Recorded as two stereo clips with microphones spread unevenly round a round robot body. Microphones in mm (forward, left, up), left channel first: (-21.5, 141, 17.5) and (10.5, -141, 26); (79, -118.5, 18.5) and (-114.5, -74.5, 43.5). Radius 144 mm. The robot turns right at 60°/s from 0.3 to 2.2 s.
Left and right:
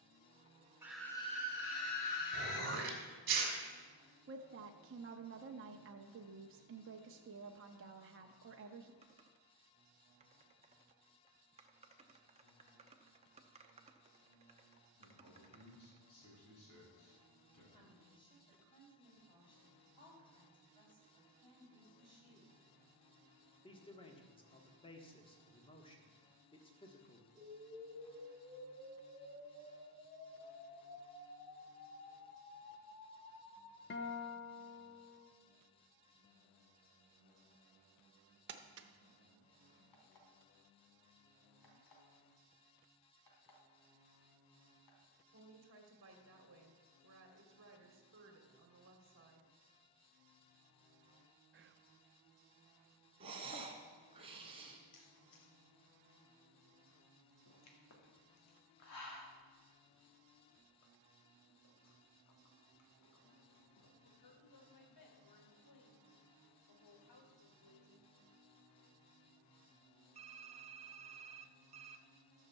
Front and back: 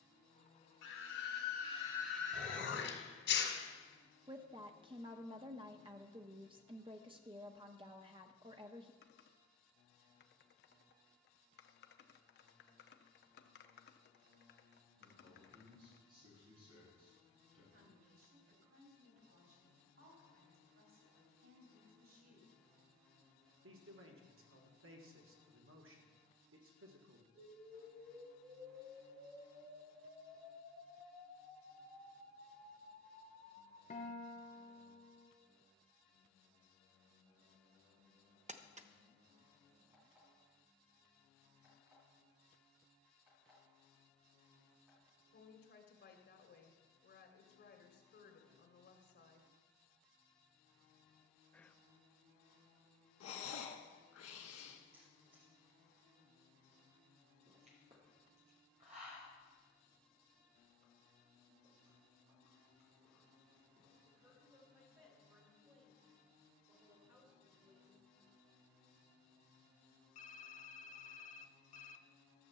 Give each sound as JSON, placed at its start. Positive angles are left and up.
{"t": 0.8, "sound": "a scream", "azimuth_deg": 0, "distance_m": 1.7}
{"t": 2.3, "sound": "throat clearing", "azimuth_deg": -30, "distance_m": 3.0}
{"t": 4.3, "sound": "a woman speaking", "azimuth_deg": -125, "distance_m": 0.8}
{"t": 9.0, "sound": "typing on a keyboard", "azimuth_deg": -15, "distance_m": 0.8}
{"t": 15.0, "sound": "a man speaking", "azimuth_deg": 130, "distance_m": 5.5}
{"t": 17.7, "sound": "a woman speaking", "azimuth_deg": 170, "distance_m": 4.0}
{"t": 23.6, "sound": "a man speaking", "azimuth_deg": 165, "distance_m": 1.6}
{"t": 27.3, "sound": "an explosion", "azimuth_deg": 130, "distance_m": 6.0}
{"t": 33.9, "sound": "a guitar", "azimuth_deg": 45, "distance_m": 0.7}
{"t": 38.5, "sound": "crumpling", "azimuth_deg": -135, "distance_m": 0.9}
{"t": 39.9, "sound": "an alarm clock", "azimuth_deg": 85, "distance_m": 2.5}
{"t": 45.3, "sound": "a woman speaking", "azimuth_deg": -40, "distance_m": 2.0}
{"t": 51.5, "sound": "whispering", "azimuth_deg": -80, "distance_m": 0.6}
{"t": 53.2, "sound": "breathing", "azimuth_deg": -15, "distance_m": 1.7}
{"t": 54.9, "sound": "a camera shutter", "azimuth_deg": 110, "distance_m": 2.5}
{"t": 57.5, "sound": "a pop", "azimuth_deg": 105, "distance_m": 1.9}
{"t": 64.0, "sound": "a woman speaking", "azimuth_deg": 90, "distance_m": 2.5}
{"t": 70.2, "sound": "typing on a keyboard", "azimuth_deg": -20, "distance_m": 0.5}